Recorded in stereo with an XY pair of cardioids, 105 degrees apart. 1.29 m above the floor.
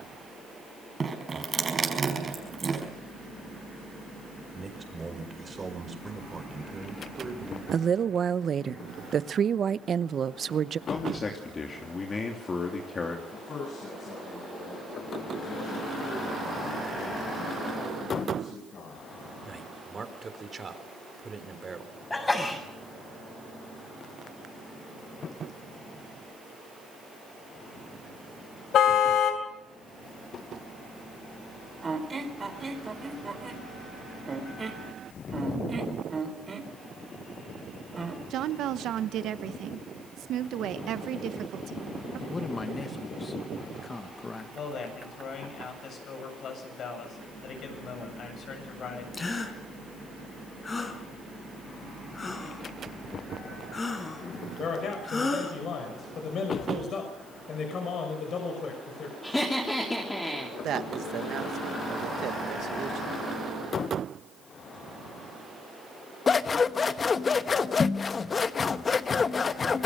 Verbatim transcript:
Next morning, he saw them spring apart and turn into third. A little while later, the three white envelopes were... From this expedition, we may infer they carried first six. Mark took the chop, put it in a barrel. Jean Valjean did everything, smoothed away every difficulty. What are my nephews? Can't right. Oh, then, in throwing out this overplus of dollars, at a given moment, I am certain to ride. There are gaps in the empty lines, but the men are closed up, and they come on in the double quick with their... That is the announcement of the fifth resolution.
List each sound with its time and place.
1.0 s dripping: 30° right, 5 m
4.5 s a man speaking: 25° right, 4.5 m
7.7 s a woman speaking: 45° right, 0.7 m
10.9 s a man speaking: 40° left, 3 m
13.3 s a man speaking: 55° left, 9.5 m
19.4 s a man speaking: 30° right, 3.5 m
22.1 s a sneeze: 20° left, 7.5 m
28.7 s a car horn: 70° left, 3 m
31.8 s a squeak: 30° right, 4 m
38.3 s a woman speaking: 70° right, 0.9 m
42.3 s a man speaking: 30° left, 1.8 m
44.5 s a man speaking: 60° left, 8 m
49.1 s a gasp: 30° left, 4 m
54.6 s a man speaking: 55° left, 5.5 m
59.2 s laughter: 15° left, 3 m
60.6 s a man speaking: 65° right, 1.6 m
66.3 s scissors: 40° left, 1.0 m